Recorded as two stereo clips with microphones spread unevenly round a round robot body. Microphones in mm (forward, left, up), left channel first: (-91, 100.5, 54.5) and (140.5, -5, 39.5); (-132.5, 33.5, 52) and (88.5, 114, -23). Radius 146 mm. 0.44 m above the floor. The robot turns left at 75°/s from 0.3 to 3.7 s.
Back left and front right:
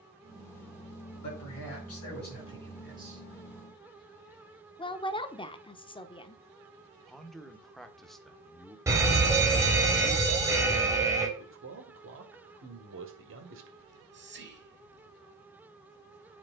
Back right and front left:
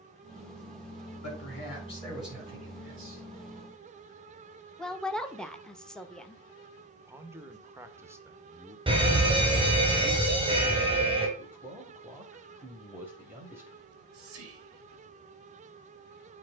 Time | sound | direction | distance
1.2 | a man speaking | straight behind | 7 m
4.8 | a woman speaking | 90° left | 1.1 m
7.1 | a man speaking | 60° left | 1.2 m
8.9 | a fire alarm | 45° left | 2.5 m
11.4 | a man speaking | 50° right | 2 m
13.8 | whispering | 20° left | 3 m